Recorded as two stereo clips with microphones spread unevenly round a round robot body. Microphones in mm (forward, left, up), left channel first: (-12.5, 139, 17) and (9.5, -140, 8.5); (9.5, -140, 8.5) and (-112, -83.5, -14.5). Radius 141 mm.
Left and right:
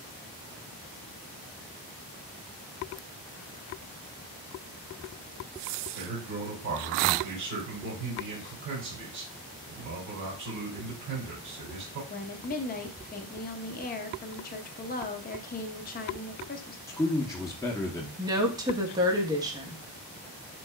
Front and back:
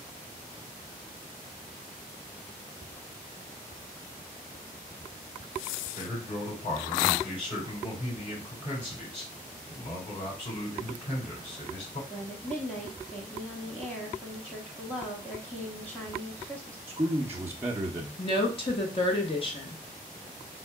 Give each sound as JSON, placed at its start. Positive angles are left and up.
{"t": 6.0, "sound": "a man speaking", "azimuth_deg": -60, "distance_m": 2.5}
{"t": 12.1, "sound": "a woman speaking", "azimuth_deg": 60, "distance_m": 0.7}
{"t": 16.9, "sound": "a man speaking", "azimuth_deg": 165, "distance_m": 0.6}
{"t": 18.2, "sound": "a woman speaking", "azimuth_deg": -25, "distance_m": 0.8}